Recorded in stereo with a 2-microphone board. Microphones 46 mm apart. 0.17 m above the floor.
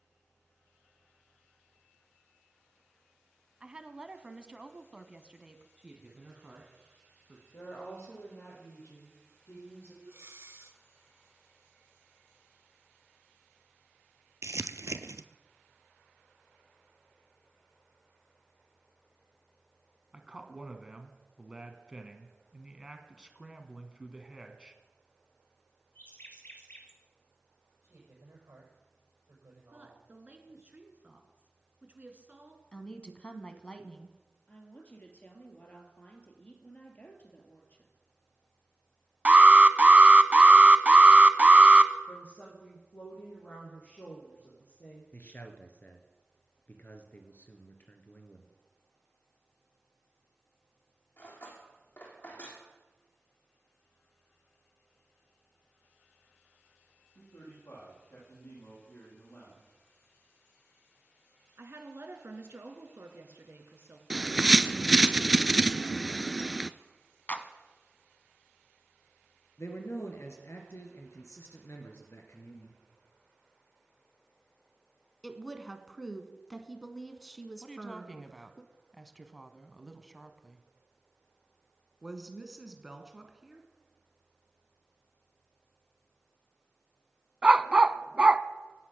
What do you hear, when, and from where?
3.6 s a woman speaking: 20° right (ahead or behind), 1.1 m
5.8 s a man speaking: 25° right (ahead or behind), 2 m
7.5 s a woman speaking: 55° left (ahead or behind), 6 m
10.1 s breathing: 65° right (ahead or behind), 1.0 m
14.4 s crumpling: 80° right, 0.8 m
20.1 s a man speaking: 20° right (ahead or behind), 1.7 m
25.9 s a bird: 45° left (ahead or behind), 2.5 m
27.8 s a man speaking: 80° right, 7.5 m
29.7 s a woman speaking: 30° right (ahead or behind), 2.5 m
32.7 s a woman speaking: 20° left (ahead or behind), 1.3 m
34.5 s a woman speaking: 35° left (ahead or behind), 3 m
39.2 s an alarm: 30° right (ahead or behind), 0.8 m
42.1 s a woman speaking: 40° left (ahead or behind), 4.5 m
45.1 s a man speaking: 35° left (ahead or behind), 2 m
51.2 s cutlery clinking: 50° left (ahead or behind), 4.5 m
57.1 s a man speaking: 65° left (ahead or behind), 9 m
61.6 s a woman speaking: 60° right (ahead or behind), 2.5 m
64.1 s a bird: 15° right (ahead or behind), 0.5 m
67.3 s a clap: 30° left (ahead or behind), 0.9 m
69.6 s a man speaking: 60° left (ahead or behind), 2 m
75.2 s a woman speaking: 5° left (ahead or behind), 1.5 m
77.6 s a woman speaking: centre (ahead or behind), 1.1 m
82.0 s a woman speaking: 15° right (ahead or behind), 2 m
87.4 s a dog barking: 25° right (ahead or behind), 0.5 m